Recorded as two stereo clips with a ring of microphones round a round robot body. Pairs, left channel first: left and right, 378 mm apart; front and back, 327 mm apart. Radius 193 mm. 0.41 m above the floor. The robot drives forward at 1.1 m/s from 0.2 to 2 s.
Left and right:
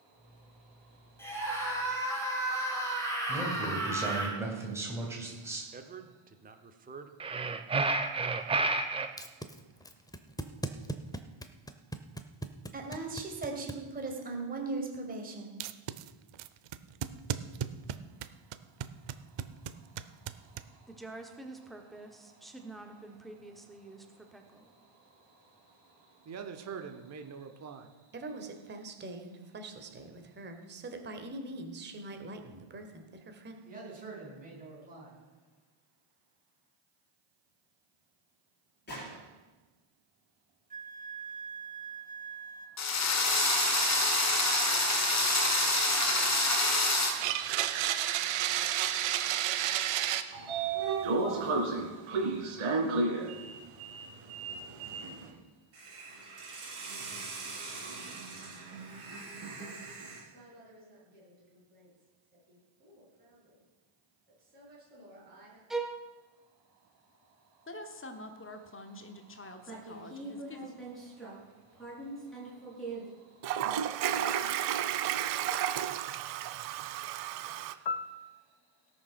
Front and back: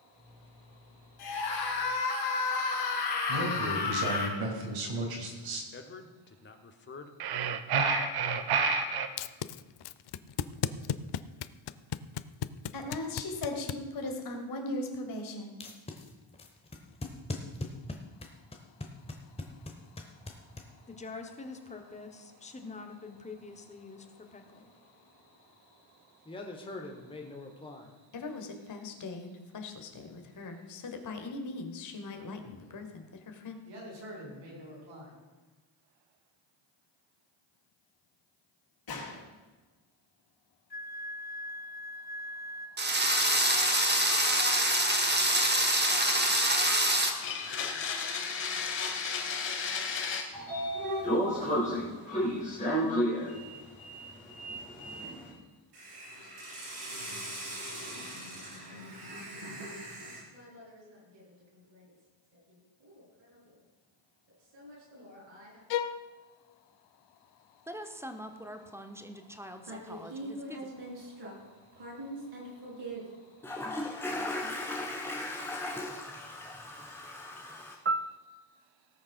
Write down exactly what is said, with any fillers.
Therefore, desire nothing so much as this. Edward did not refer to... At last she said she would put us on one year's probation. The jars for this purpose should not have been previously used for pickle. The others heard him and made no reply. Ever was it fast day and fleshless day with her, so that by any means she might lighten the burthen that her friend... The others heard him and made no reply. Doors closing. Please stand clear. Let us sum up what our plunge into child psychology has given. Has been struck, pardons and forgives.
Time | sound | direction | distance
1.2 | a scream | 5° left | 4.5 m
3.3 | a man speaking | 175° right | 3 m
5.7 | a man speaking | 35° right | 1.1 m
7.2 | breathing | 165° right | 0.7 m
9.2 | tape being pulled | 10° left | 0.6 m
12.7 | a woman speaking | 20° right | 2 m
15.6 | tape being pulled | 75° right | 0.7 m
20.9 | a woman speaking | straight ahead | 1.2 m
26.2 | a man speaking | 70° right | 1.1 m
28.1 | a woman speaking | 30° right | 1.6 m
33.6 | a man speaking | 160° right | 5.5 m
38.9 | a gunshot | 25° left | 4 m
40.7 | a flute | 35° right | 0.9 m
42.8 | a drill | 125° left | 1.4 m
47.2 | a blender | 60° right | 0.7 m
50.3 | a sliding door | 75° right | 2.5 m
55.7 | a hiss | 150° right | 5.5 m
60.3 | a woman speaking | 160° right | 7 m
65.7 | a violin | straight ahead | 0.6 m
67.7 | a woman speaking | 105° left | 1.1 m
69.7 | a woman speaking | straight behind | 6 m
73.4 | a toilet flushing | 85° right | 0.7 m
77.8 | a piano | 120° left | 0.5 m